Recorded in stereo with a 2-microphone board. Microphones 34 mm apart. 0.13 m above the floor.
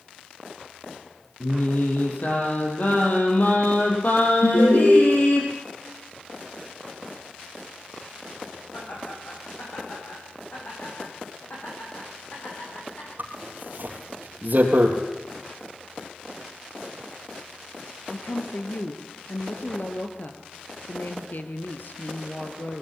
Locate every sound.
1.4 s singing: 50° left (ahead or behind), 6 m
4.4 s an alarm: 70° left (ahead or behind), 8.5 m
8.7 s laughter: 65° left (ahead or behind), 9 m
13.2 s a zipper: 55° right (ahead or behind), 4 m
18.1 s a woman speaking: 60° left (ahead or behind), 3 m